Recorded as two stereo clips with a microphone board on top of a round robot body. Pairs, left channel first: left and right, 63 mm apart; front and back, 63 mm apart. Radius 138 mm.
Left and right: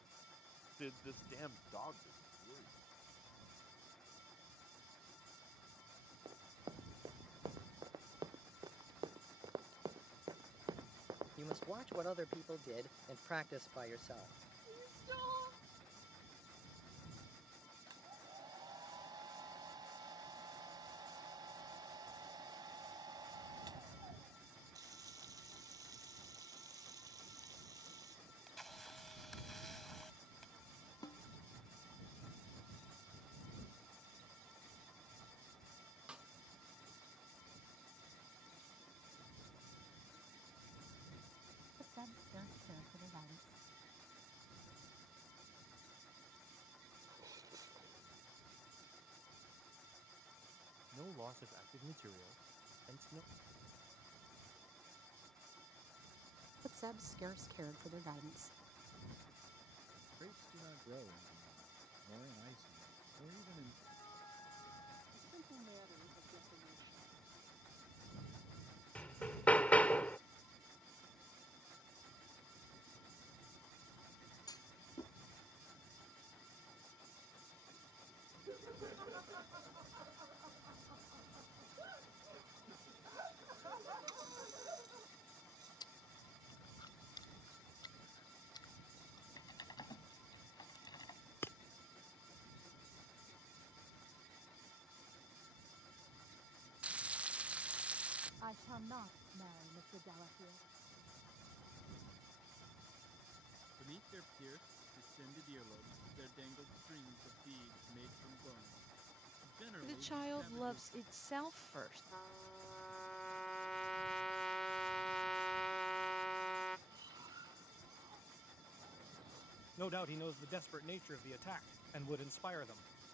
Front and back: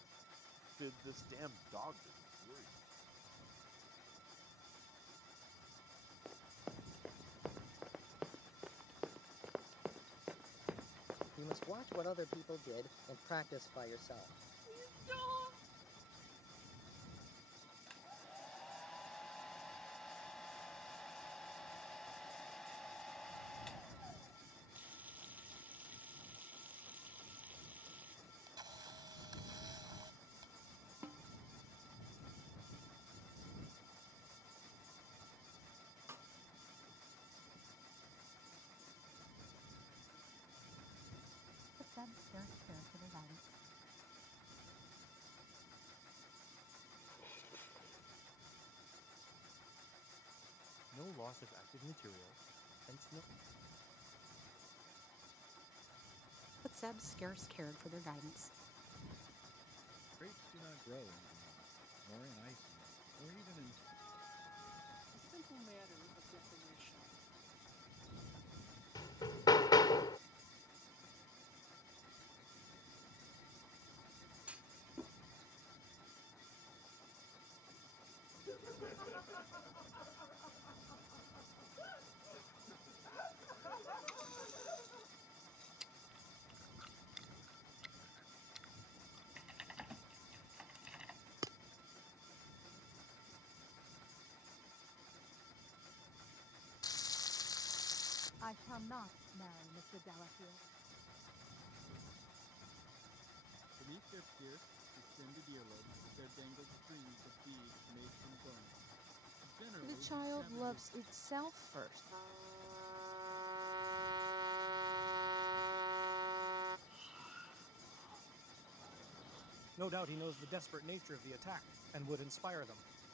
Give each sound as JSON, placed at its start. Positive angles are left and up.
{"t": 0.8, "sound": "a man speaking", "azimuth_deg": 175}
{"t": 6.2, "sound": "running footsteps", "azimuth_deg": -85}
{"t": 11.4, "sound": "a man speaking", "azimuth_deg": -10}
{"t": 14.7, "sound": "crying", "azimuth_deg": -115}
{"t": 17.9, "sound": "a hair dryer", "azimuth_deg": -80}
{"t": 24.8, "sound": "frying", "azimuth_deg": -115}
{"t": 28.3, "sound": "a camera shutter", "azimuth_deg": 180}
{"t": 31.0, "sound": "a snare drum", "azimuth_deg": 120}
{"t": 36.1, "sound": "a snare drum", "azimuth_deg": -155}
{"t": 41.8, "sound": "a woman speaking", "azimuth_deg": -130}
{"t": 47.0, "sound": "a sneeze", "azimuth_deg": -60}
{"t": 50.9, "sound": "a man speaking", "azimuth_deg": -45}
{"t": 56.6, "sound": "a woman speaking", "azimuth_deg": -95}
{"t": 60.2, "sound": "a man speaking", "azimuth_deg": -65}
{"t": 63.8, "sound": "a flute", "azimuth_deg": 60}
{"t": 65.1, "sound": "a woman speaking", "azimuth_deg": -85}
{"t": 69.0, "sound": "hammering", "azimuth_deg": 20}
{"t": 74.5, "sound": "a clunk", "azimuth_deg": 110}
{"t": 78.5, "sound": "laughter", "azimuth_deg": -50}
{"t": 84.1, "sound": "a running tap", "azimuth_deg": -75}
{"t": 85.8, "sound": "chewing", "azimuth_deg": 95}
{"t": 89.4, "sound": "typing on a keyboard", "azimuth_deg": 105}
{"t": 91.4, "sound": "breaking glass", "azimuth_deg": 150}
{"t": 96.8, "sound": "frying", "azimuth_deg": -15}
{"t": 98.4, "sound": "a woman speaking", "azimuth_deg": -70}
{"t": 103.8, "sound": "a man speaking", "azimuth_deg": -160}
{"t": 109.8, "sound": "a woman speaking", "azimuth_deg": 180}
{"t": 112.1, "sound": "a trumpet", "azimuth_deg": 175}
{"t": 116.9, "sound": "breathing", "azimuth_deg": -100}
{"t": 119.8, "sound": "a man speaking", "azimuth_deg": 145}